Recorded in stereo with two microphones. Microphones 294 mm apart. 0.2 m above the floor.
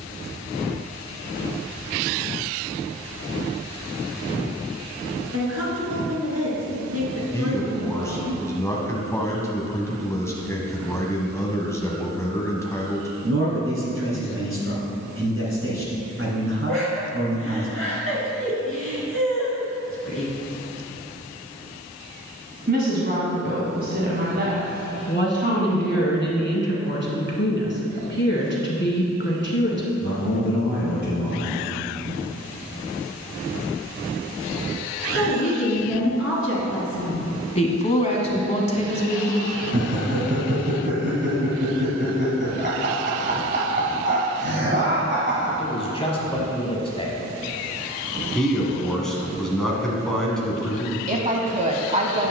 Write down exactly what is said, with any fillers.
He, of course, was not confined to the printed list and could write in others that were better entitled. Nor were these the traces of any struggle, any devastation, either in the hut or in the plasma. Missus Rockerbilt will sit at my left. What Tom endured in the intercourse between us appeared to be gratuitous. Not more than a mile or two long. So we can begin an object lesson. Eat four eggs with one tablespoon. It was just what you would expect. He, of course, was not confined to the printed. If I could, I'd go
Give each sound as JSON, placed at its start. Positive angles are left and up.
{"t": 5.3, "sound": "a woman speaking", "side_deg": -55, "distance_m": 3.0}
{"t": 7.3, "sound": "a man speaking", "side_deg": 10, "distance_m": 1.3}
{"t": 13.2, "sound": "a man speaking", "side_deg": -45, "distance_m": 2.5}
{"t": 16.7, "sound": "laughter", "side_deg": 50, "distance_m": 3.0}
{"t": 22.7, "sound": "a woman speaking", "side_deg": -35, "distance_m": 1.8}
{"t": 25.1, "sound": "a woman speaking", "side_deg": 40, "distance_m": 1.8}
{"t": 30.0, "sound": "a man speaking", "side_deg": 40, "distance_m": 2.5}
{"t": 35.1, "sound": "a woman speaking", "side_deg": 45, "distance_m": 3.0}
{"t": 37.5, "sound": "a woman speaking", "side_deg": 20, "distance_m": 1.3}
{"t": 39.7, "sound": "laughter", "side_deg": -35, "distance_m": 1.2}
{"t": 45.6, "sound": "a man speaking", "side_deg": 20, "distance_m": 1.4}
{"t": 48.4, "sound": "a man speaking", "side_deg": 0, "distance_m": 1.7}
{"t": 51.1, "sound": "a woman speaking", "side_deg": -25, "distance_m": 1.0}